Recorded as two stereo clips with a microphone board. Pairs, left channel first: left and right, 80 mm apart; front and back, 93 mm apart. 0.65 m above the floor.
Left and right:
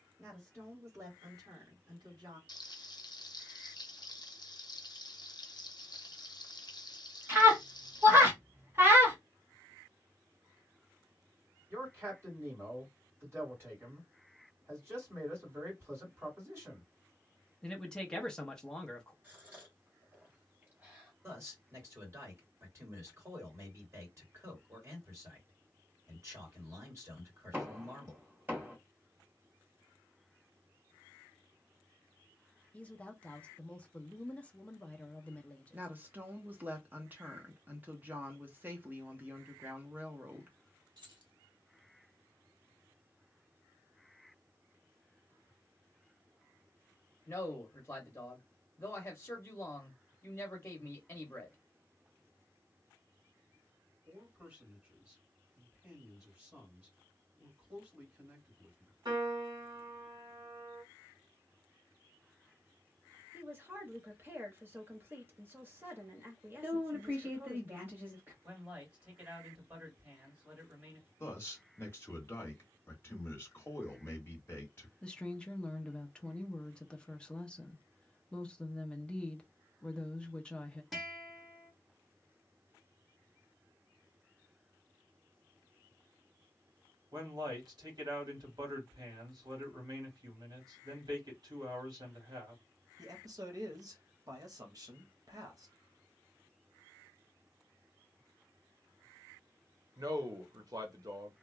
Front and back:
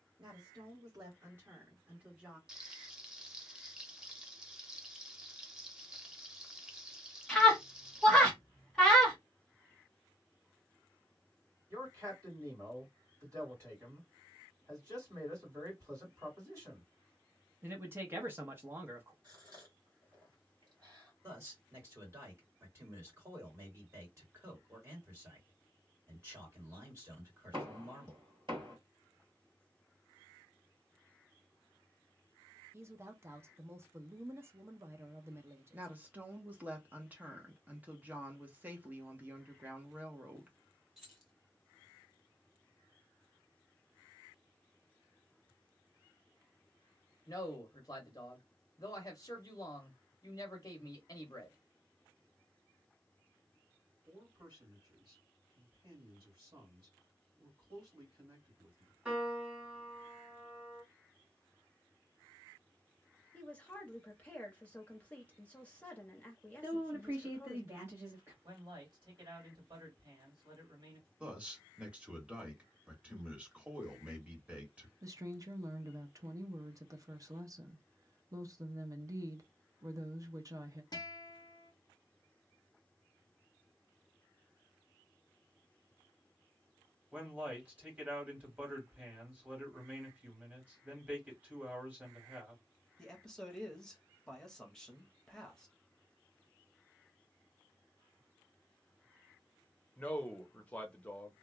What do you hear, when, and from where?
0.2 s a woman speaking: 155° right, 1.3 m; by 2.4 s 100° right, 1.7 m
2.5 s frying: 100° left, 0.6 m
7.3 s a scream: 75° right, 1.1 m
11.7 s a man speaking: 140° right, 2 m
17.6 s a man speaking: 160° left, 0.8 m
19.2 s a gasp: 155° right, 2 m
21.2 s a man speaking: 130° right, 2.0 m
27.5 s knocking: 155° right, 1.9 m
32.7 s a woman speaking: 150° left, 0.6 m
35.7 s a woman speaking: 130° right, 0.8 m
41.0 s keys jangling: 95° right, 1.3 m
47.3 s a man speaking: 30° left, 0.8 m
54.1 s a man speaking: 150° right, 2 m
59.0 s a piano: 105° right, 1.7 m
63.3 s a woman speaking: 60° right, 0.9 m
66.6 s a woman speaking: 140° right, 1.0 m
68.4 s a man speaking: 150° right, 2 m
71.2 s a man speaking: 115° left, 1.3 m
75.0 s a woman speaking: 160° left, 0.6 m
80.9 s a guitar: 5° left, 0.8 m
87.1 s a man speaking: 110° right, 1.8 m
93.0 s a man speaking: 80° right, 1.0 m
100.0 s a man speaking: 70° right, 0.8 m